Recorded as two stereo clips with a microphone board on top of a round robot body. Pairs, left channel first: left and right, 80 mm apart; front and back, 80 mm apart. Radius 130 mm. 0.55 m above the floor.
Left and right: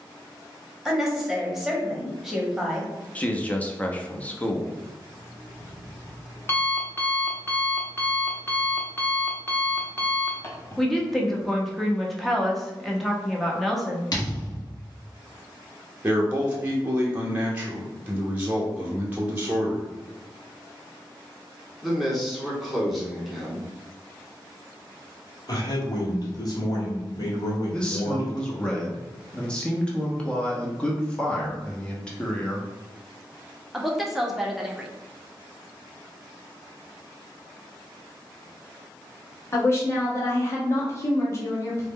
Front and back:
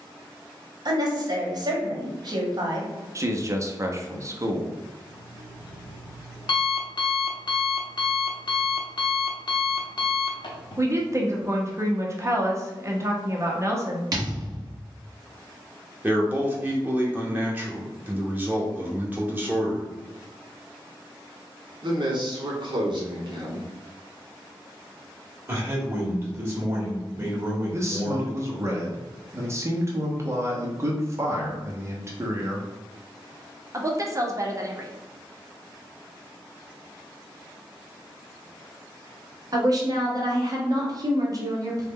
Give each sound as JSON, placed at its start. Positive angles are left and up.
{"t": 0.8, "sound": "a woman speaking", "azimuth_deg": -175, "distance_m": 1.4}
{"t": 3.1, "sound": "a man speaking", "azimuth_deg": 155, "distance_m": 0.8}
{"t": 5.1, "sound": "an alarm clock", "azimuth_deg": 25, "distance_m": 0.7}
{"t": 10.8, "sound": "a woman speaking", "azimuth_deg": 175, "distance_m": 0.9}
{"t": 14.1, "sound": "a thud", "azimuth_deg": 135, "distance_m": 1.1}
{"t": 16.0, "sound": "a man speaking", "azimuth_deg": -135, "distance_m": 1.0}
{"t": 21.8, "sound": "a man speaking", "azimuth_deg": 180, "distance_m": 1.7}
{"t": 25.5, "sound": "a man speaking", "azimuth_deg": 125, "distance_m": 1.6}
{"t": 27.7, "sound": "a man speaking", "azimuth_deg": 160, "distance_m": 0.9}
{"t": 33.7, "sound": "a woman speaking", "azimuth_deg": -175, "distance_m": 1.0}
{"t": 39.5, "sound": "a woman speaking", "azimuth_deg": 145, "distance_m": 1.4}